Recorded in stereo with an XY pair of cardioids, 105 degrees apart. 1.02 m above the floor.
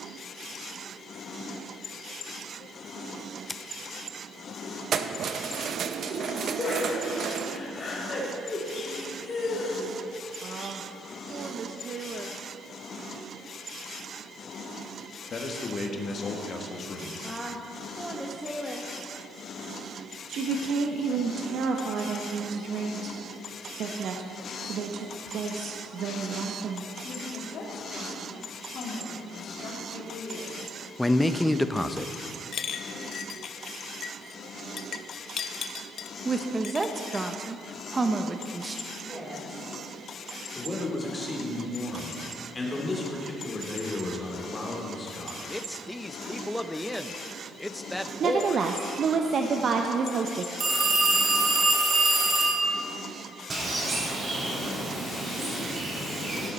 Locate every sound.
3.5 s scissors: 10° left, 0.5 m
4.9 s keys jangling: 60° right, 0.6 m
6.6 s laughter: 30° left, 2.5 m
10.4 s a woman speaking: 50° right, 0.7 m
15.3 s a man speaking: 45° left, 1.4 m
17.2 s a woman speaking: straight ahead, 1.0 m
20.3 s a woman speaking: 65° right, 0.8 m
27.0 s a woman speaking: 70° left, 2.5 m
31.0 s a man speaking: 5° left, 0.5 m
32.5 s a clink: 55° left, 0.6 m
36.2 s a woman speaking: 25° right, 0.7 m
38.9 s a woman speaking: 25° right, 3.5 m
40.5 s a man speaking: 25° left, 2.5 m
45.5 s a man speaking: 10° left, 0.5 m
48.2 s a woman speaking: 50° right, 0.6 m
50.6 s a phone ringing: 55° right, 3.5 m
53.5 s a bird: 40° right, 3 m